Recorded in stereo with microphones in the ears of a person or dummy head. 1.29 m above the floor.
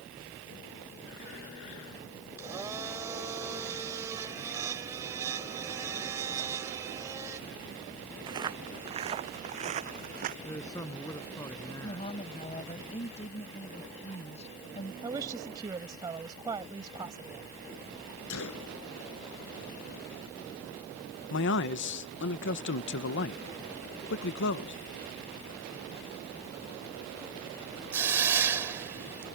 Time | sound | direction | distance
2.4 | a blender | 20° right (ahead or behind) | ?
8.3 | footsteps | 25° right (ahead or behind) | ?
10.4 | a man speaking | 15° left (ahead or behind) | ?
11.8 | a woman speaking | 30° left (ahead or behind) | ?
15.0 | a woman speaking | 25° right (ahead or behind) | ?
18.3 | a gunshot | 70° left (ahead or behind) | ?
21.3 | a man speaking | 60° left (ahead or behind) | ?
27.9 | a hiss | 15° right (ahead or behind) | ?